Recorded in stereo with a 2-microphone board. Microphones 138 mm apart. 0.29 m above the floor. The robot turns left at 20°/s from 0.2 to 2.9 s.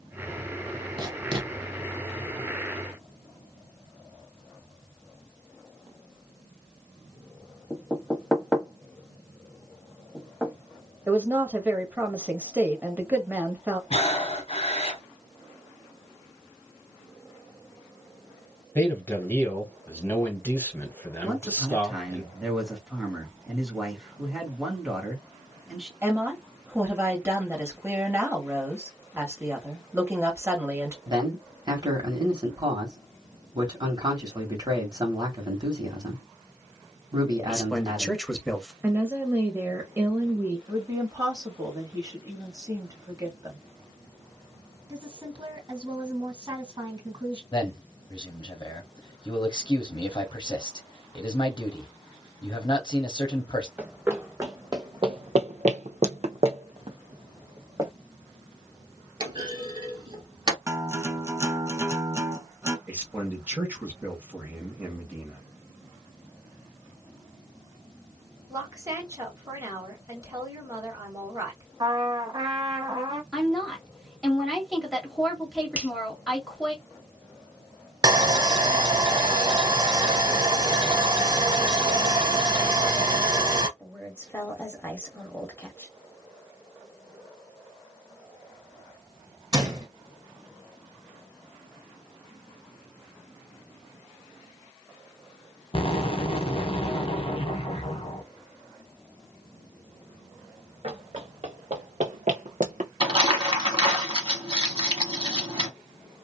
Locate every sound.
1.0 s writing: 35° right (ahead or behind), 0.6 m; by 1.5 s 45° right (ahead or behind), 0.6 m
7.7 s knocking: 5° right (ahead or behind), 0.9 m
11.1 s a woman speaking: 15° right (ahead or behind), 1.1 m
13.9 s breathing: 50° left (ahead or behind), 0.7 m
18.8 s a man speaking: 15° left (ahead or behind), 1.7 m
21.2 s a man speaking: 5° right (ahead or behind), 1.7 m
26.0 s a woman speaking: 20° right (ahead or behind), 1.6 m
31.1 s a man speaking: 35° right (ahead or behind), 1.5 m
37.5 s a man speaking: centre (ahead or behind), 1.0 m
38.8 s a woman speaking: 15° right (ahead or behind), 0.9 m
40.7 s a woman speaking: 30° right (ahead or behind), 1.2 m
44.9 s a woman speaking: 35° right (ahead or behind), 2 m
47.5 s a man speaking: 35° left (ahead or behind), 1.2 m
53.8 s running footsteps: 15° right (ahead or behind), 1.1 m; by 57.9 s 30° right (ahead or behind), 1.3 m
59.2 s a clunk: 40° right (ahead or behind), 1.1 m
60.7 s a guitar: 20° right (ahead or behind), 0.5 m
62.9 s a man speaking: 15° right (ahead or behind), 1.3 m
68.5 s a woman speaking: 30° right (ahead or behind), 1.7 m
71.8 s a trumpet: 35° right (ahead or behind), 0.6 m
73.3 s a woman speaking: centre (ahead or behind), 1.4 m
75.8 s a finger snap: 10° right (ahead or behind), 0.8 m
78.0 s sawing: 35° right (ahead or behind), 0.6 m
83.8 s a woman speaking: 15° left (ahead or behind), 1.2 m
89.5 s a gunshot: 35° right (ahead or behind), 2.0 m
95.7 s an explosion: 45° left (ahead or behind), 0.7 m
100.8 s running footsteps: 55° right (ahead or behind), 1.6 m; by 102.9 s 75° right (ahead or behind), 0.8 m
103.0 s crumpling: 45° right (ahead or behind), 1.1 m